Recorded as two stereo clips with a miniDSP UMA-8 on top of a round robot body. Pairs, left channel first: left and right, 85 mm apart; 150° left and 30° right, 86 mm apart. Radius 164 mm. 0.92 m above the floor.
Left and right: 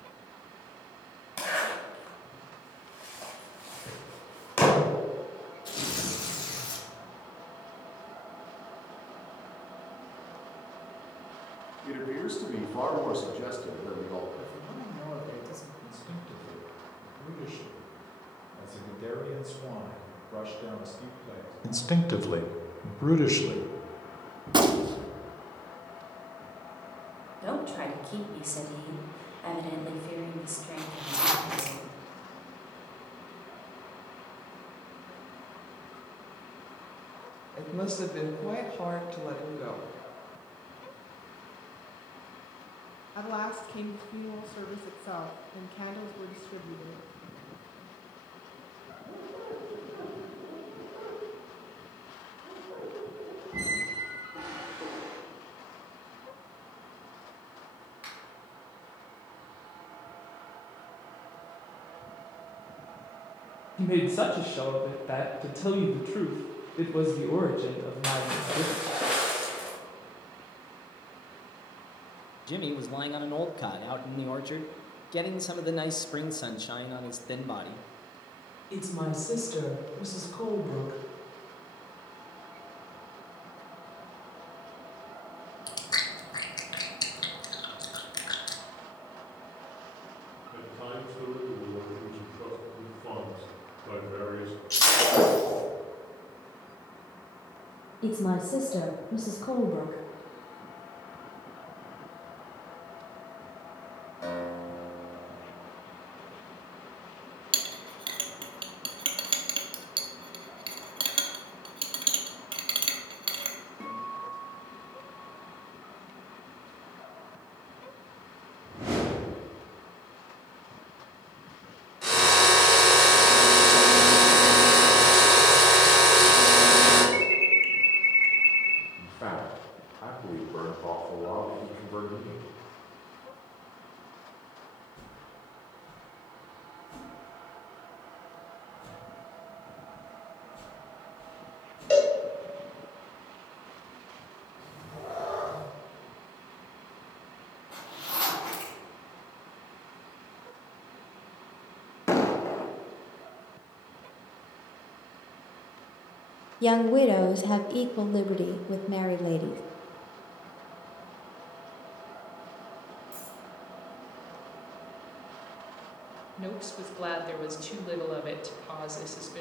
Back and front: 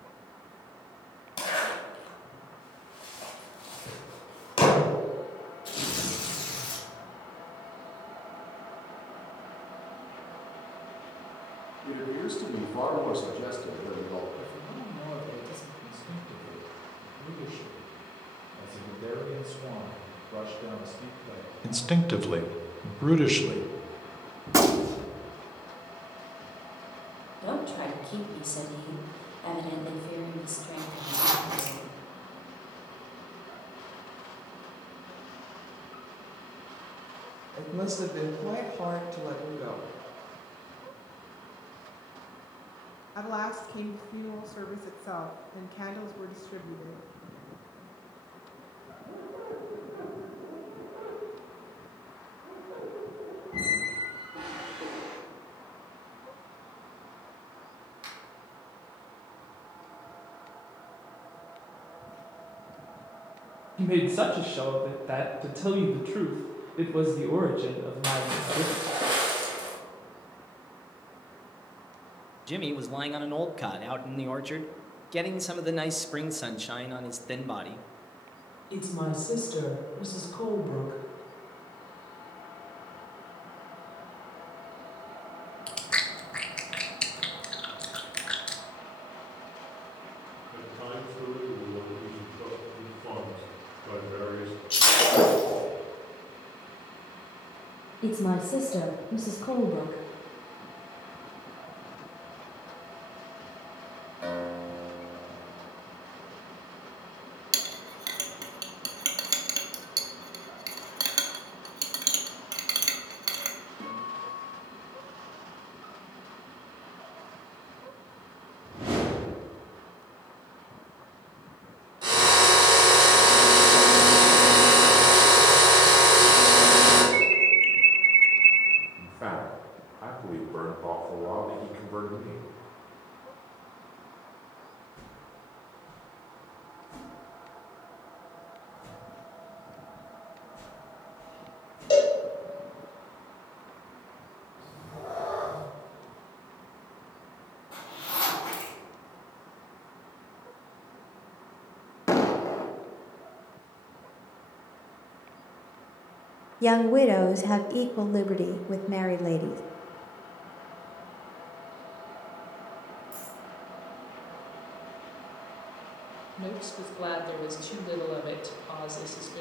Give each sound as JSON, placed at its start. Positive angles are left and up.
{"t": 1.4, "sound": "a zipper", "azimuth_deg": 160, "distance_m": 1.9}
{"t": 5.7, "sound": "tearing paper", "azimuth_deg": 125, "distance_m": 0.9}
{"t": 11.8, "sound": "a man speaking", "azimuth_deg": 165, "distance_m": 2.0}
{"t": 14.4, "sound": "a man speaking", "azimuth_deg": 135, "distance_m": 2.0}
{"t": 15.8, "sound": "a man speaking", "azimuth_deg": 0, "distance_m": 1.5}
{"t": 21.6, "sound": "a man speaking", "azimuth_deg": 60, "distance_m": 1.2}
{"t": 24.5, "sound": "a gunshot", "azimuth_deg": -75, "distance_m": 1.0}
{"t": 27.4, "sound": "a woman speaking", "azimuth_deg": 155, "distance_m": 2.0}
{"t": 30.8, "sound": "a zipper", "azimuth_deg": -10, "distance_m": 1.3}
{"t": 37.5, "sound": "a woman speaking", "azimuth_deg": 15, "distance_m": 1.3}
{"t": 43.1, "sound": "a woman speaking", "azimuth_deg": 105, "distance_m": 0.6}
{"t": 49.0, "sound": "a squeak", "azimuth_deg": -25, "distance_m": 3.0}
{"t": 53.5, "sound": "a squeak", "azimuth_deg": -30, "distance_m": 0.8}
{"t": 58.0, "sound": "a finger snap", "azimuth_deg": -20, "distance_m": 3.5}
{"t": 63.8, "sound": "a woman speaking", "azimuth_deg": 35, "distance_m": 1.0}
{"t": 68.0, "sound": "a splash", "azimuth_deg": -10, "distance_m": 2.5}
{"t": 72.5, "sound": "a man speaking", "azimuth_deg": 60, "distance_m": 0.5}
{"t": 78.7, "sound": "a woman speaking", "azimuth_deg": 140, "distance_m": 3.0}
{"t": 85.7, "sound": "chewing", "azimuth_deg": 75, "distance_m": 1.1}
{"t": 90.5, "sound": "a man speaking", "azimuth_deg": -50, "distance_m": 4.0}
{"t": 94.7, "sound": "breaking glass", "azimuth_deg": 140, "distance_m": 2.0}
{"t": 98.0, "sound": "a woman speaking", "azimuth_deg": 120, "distance_m": 1.0}
{"t": 104.2, "sound": "a guitar", "azimuth_deg": 40, "distance_m": 3.0}
{"t": 107.5, "sound": "a clink", "azimuth_deg": -75, "distance_m": 0.8}
{"t": 113.8, "sound": "a guitar", "azimuth_deg": -15, "distance_m": 0.8}
{"t": 118.7, "sound": "a whoosh", "azimuth_deg": -30, "distance_m": 2.5}
{"t": 122.0, "sound": "a drill", "azimuth_deg": 5, "distance_m": 2.0}
{"t": 127.1, "sound": "an alarm", "azimuth_deg": -35, "distance_m": 0.7}
{"t": 129.0, "sound": "a man speaking", "azimuth_deg": 40, "distance_m": 1.4}
{"t": 135.0, "sound": "a whoosh", "azimuth_deg": 90, "distance_m": 2.5}
{"t": 141.9, "sound": "a cowbell", "azimuth_deg": 170, "distance_m": 1.6}
{"t": 144.6, "sound": "a cat meowing", "azimuth_deg": 80, "distance_m": 3.0}
{"t": 147.7, "sound": "a zipper", "azimuth_deg": 120, "distance_m": 3.0}
{"t": 152.1, "sound": "an explosion", "azimuth_deg": 125, "distance_m": 1.1}
{"t": 156.6, "sound": "a woman speaking", "azimuth_deg": 95, "distance_m": 0.7}
{"t": 163.1, "sound": "a dropped coin", "azimuth_deg": -30, "distance_m": 3.5}
{"t": 166.4, "sound": "a woman speaking", "azimuth_deg": 175, "distance_m": 1.4}